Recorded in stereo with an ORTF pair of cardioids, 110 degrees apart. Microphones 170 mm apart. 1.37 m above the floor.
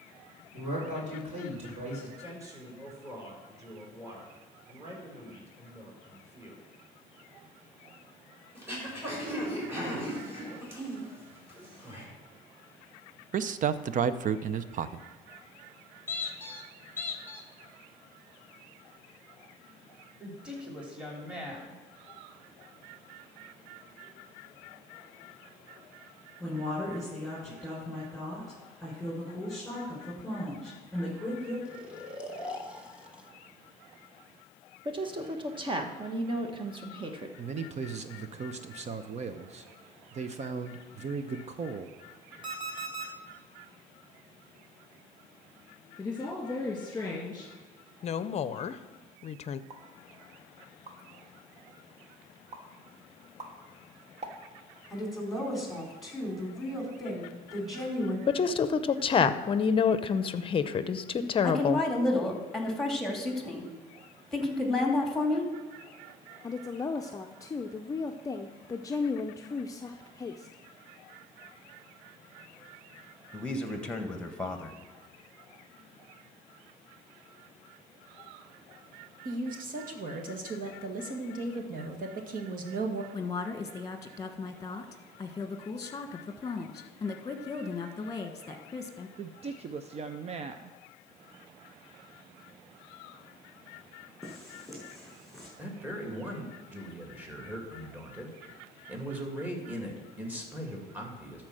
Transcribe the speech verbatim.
Work on your clean to brace it. Ten soon or fraud, deal of water, and ripen the wheat and milk on the field. Chris stuffed the dried fruit in his pocket. Ridiculous young man. When water is the object of my thought, I feel the cool shock of the plunge, and the quick good. But just a little tap when you know it comes from hatred. In many places of the coast of South Wales, they found very good coal. It is all very strange. No more. Return. And it's the lowest off, too, the real thing, the genuine... But just a little chat when you know it comes from hatred is too terrible. I can ride a little, and the fresh air suits me. Think you could land that for me? And it's the lowest off, too, the real thing, the genuine, true, soft paste. Louisa returned with her father. He used such words as to let the listening David know that the king was no more. When water is the object of my thought, I feel the cool shock of the plunge, and the quick yielding of the waves that crisp and... Ridiculous young man. That very one, Juliet assured her, undaunted, and was arrayed in it in spite of obvious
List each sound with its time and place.
0.5 s a man speaking: 40° right, 4 m
2.2 s a man speaking: 20° right, 4.5 m
8.6 s throat clearing: 15° right, 4.5 m
13.3 s a man speaking: 50° right, 0.6 m
16.1 s a squeak: 15° left, 1.2 m
20.2 s a woman speaking: 5° right, 3 m
26.4 s a woman speaking: straight ahead, 5 m
31.6 s snoring: 5° right, 1.3 m
34.9 s a woman speaking: 30° right, 1.3 m
37.4 s a man speaking: 45° right, 0.7 m
42.4 s an alarm clock: 30° right, 3 m
46.0 s a woman speaking: 10° left, 2.5 m
48.0 s a woman speaking: 40° left, 0.6 m
49.7 s a pop: 45° right, 1.3 m
54.9 s a woman speaking: straight ahead, 4 m
58.3 s a woman speaking: 30° left, 0.7 m
61.4 s a woman speaking: straight ahead, 2.5 m
66.4 s a woman speaking: 20° left, 0.6 m
73.3 s a man speaking: 5° left, 1.6 m
79.2 s a woman speaking: 55° right, 1.9 m
83.1 s a woman speaking: 20° left, 1.5 m
89.2 s a woman speaking: 40° right, 0.6 m
94.2 s footsteps: straight ahead, 4.5 m
95.6 s a man speaking: 10° right, 2.5 m